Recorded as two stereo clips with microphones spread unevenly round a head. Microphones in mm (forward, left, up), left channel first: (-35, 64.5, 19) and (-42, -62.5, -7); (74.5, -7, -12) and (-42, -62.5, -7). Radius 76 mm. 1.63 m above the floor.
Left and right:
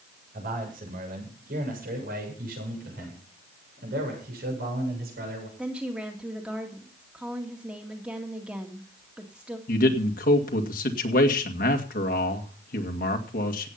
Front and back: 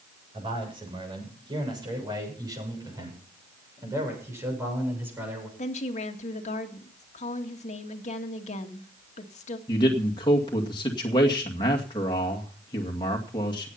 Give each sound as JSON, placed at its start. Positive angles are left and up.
{"t": 0.3, "sound": "a man speaking", "azimuth_deg": -105, "distance_m": 8.5}
{"t": 5.6, "sound": "a woman speaking", "azimuth_deg": -5, "distance_m": 1.8}
{"t": 9.7, "sound": "a man speaking", "azimuth_deg": 90, "distance_m": 2.0}